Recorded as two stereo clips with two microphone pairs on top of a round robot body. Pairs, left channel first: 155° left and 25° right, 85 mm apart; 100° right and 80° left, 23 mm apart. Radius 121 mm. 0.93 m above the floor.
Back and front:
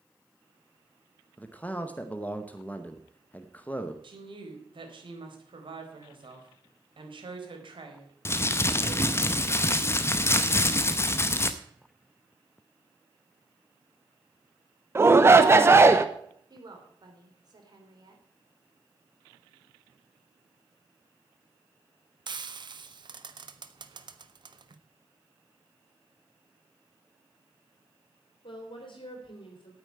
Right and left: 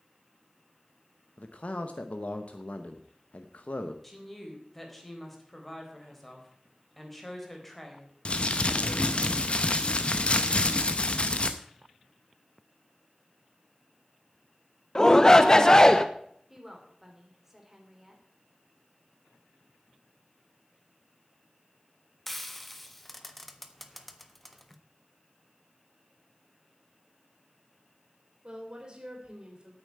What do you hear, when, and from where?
1.4 s a man speaking: 125° right, 0.8 m
4.0 s a woman speaking: 15° right, 4 m
8.2 s crumpling: 145° right, 0.6 m
14.9 s a shout: 35° right, 1.1 m
16.5 s a woman speaking: 5° left, 4 m
22.3 s frying: 10° right, 1.4 m
28.4 s a woman speaking: 130° left, 3 m